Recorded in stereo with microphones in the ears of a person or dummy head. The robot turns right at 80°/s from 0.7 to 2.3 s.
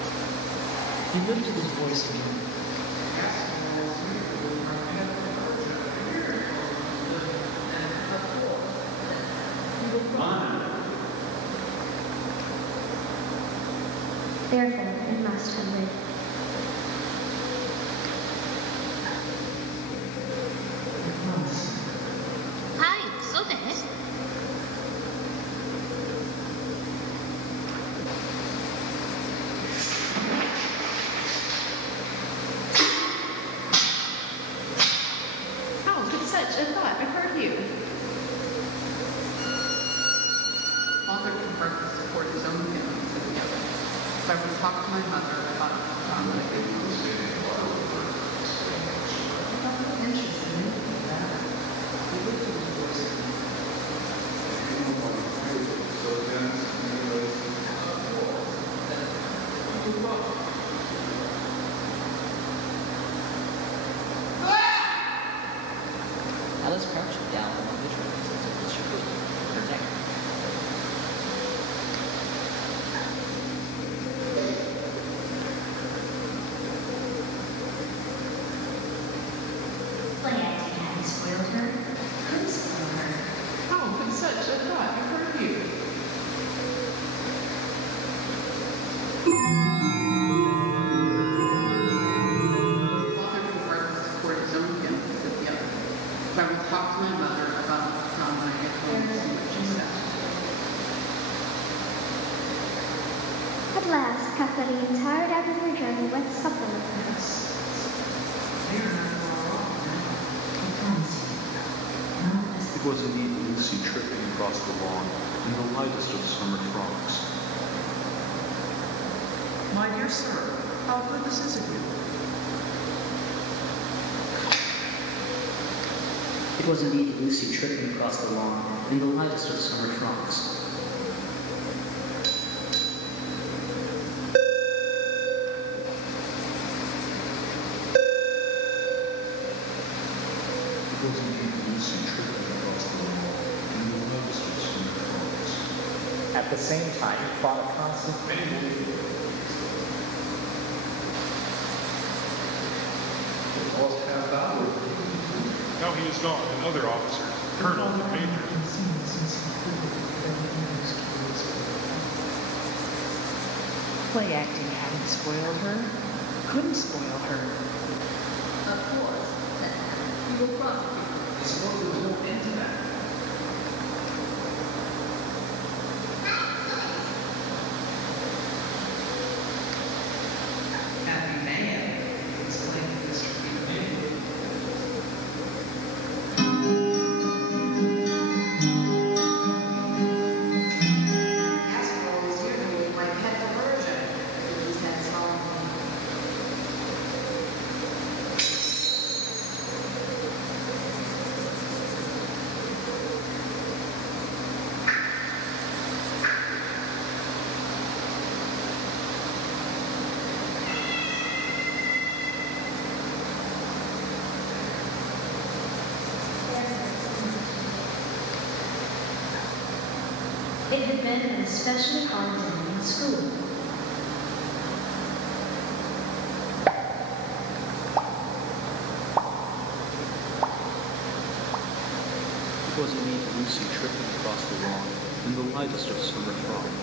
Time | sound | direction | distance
1.1 | a man speaking | 15° right | 0.9 m
3.1 | a woman speaking | 55° left (ahead or behind) | 1.5 m
5.9 | a woman speaking | 60° left (ahead or behind) | 1.8 m
8.1 | a woman speaking | 50° left (ahead or behind) | 0.6 m
10.1 | a man speaking | 40° right (ahead or behind) | 2 m
14.5 | a woman speaking | 60° right (ahead or behind) | 1.1 m
21.0 | a woman speaking | 85° left | 3 m
22.8 | a woman speaking | 65° right (ahead or behind) | 0.5 m
29.6 | a squeak | 45° right (ahead or behind) | 1.2 m
31.5 | tape being pulled | centre (ahead or behind) | 1.8 m
35.9 | a woman speaking | 35° left (ahead or behind) | 0.7 m
39.4 | a violin | 15° right (ahead or behind) | 3 m
41.0 | a woman speaking | 70° right (ahead or behind) | 1.2 m
46.1 | a man speaking | 75° right (ahead or behind) | 1.8 m
49.5 | a woman speaking | 60° left (ahead or behind) | 1.1 m
52.1 | a man speaking | 30° right (ahead or behind) | 1.8 m
54.5 | a man speaking | 10° right (ahead or behind) | 2.5 m
57.8 | a woman speaking | 5° right (ahead or behind) | 3 m
64.4 | a scream | 30° left (ahead or behind) | 2 m
66.6 | a man speaking | 40° right (ahead or behind) | 0.7 m
74.3 | a whoosh | 60° right (ahead or behind) | 2.5 m
80.2 | a woman speaking | 80° left | 2.5 m
83.7 | a woman speaking | 50° right (ahead or behind) | 1.0 m
89.3 | a chime | 40° right (ahead or behind) | 0.7 m
93.1 | a woman speaking | 70° right (ahead or behind) | 1.0 m
98.9 | a woman speaking | 10° left (ahead or behind) | 3 m
103.8 | a woman speaking | 5° left (ahead or behind) | 0.8 m
106.9 | a woman speaking | 50° left (ahead or behind) | 1.6 m
110.6 | a woman speaking | 80° left | 1.7 m
112.8 | a man speaking | 10° left (ahead or behind) | 0.5 m
119.7 | a woman speaking | 60° right (ahead or behind) | 1.2 m
124.3 | a splash | 15° left (ahead or behind) | 0.5 m
126.6 | a man speaking | 35° left (ahead or behind) | 0.8 m
132.2 | tapping | 55° right (ahead or behind) | 1.5 m
134.3 | a phone ringing | 55° right (ahead or behind) | 0.6 m
140.9 | a man speaking | 65° left (ahead or behind) | 0.7 m
146.3 | a man speaking | 35° right (ahead or behind) | 0.5 m
148.2 | a man speaking | 25° right (ahead or behind) | 1.4 m
153.6 | a man speaking | 60° right (ahead or behind) | 1.7 m
155.8 | a man speaking | 5° right (ahead or behind) | 0.7 m
157.6 | a woman speaking | 70° left (ahead or behind) | 1.3 m
164.1 | a woman speaking | 20° left (ahead or behind) | 0.7 m
168.7 | a woman speaking | 80° left | 0.7 m
171.4 | a man speaking | 30° right (ahead or behind) | 1.7 m
176.2 | a woman speaking | 55° left (ahead or behind) | 2.5 m
181.1 | a woman speaking | 45° left (ahead or behind) | 1.5 m
183.6 | a man speaking | 20° left (ahead or behind) | 1.7 m
186.4 | a guitar | 80° left | 3 m
191.7 | a woman speaking | 80° right | 2 m
198.4 | dishes clattering | 10° right (ahead or behind) | 1.4 m
204.9 | a whoosh | 10° left (ahead or behind) | 3 m
210.6 | a cat meowing | 45° left (ahead or behind) | 1.4 m
216.5 | a woman speaking | 20° right (ahead or behind) | 1.5 m
220.7 | a woman speaking | 15° left (ahead or behind) | 1.2 m
226.7 | a pop | 10° right (ahead or behind) | 0.5 m
232.7 | a man speaking | centre (ahead or behind) | 0.6 m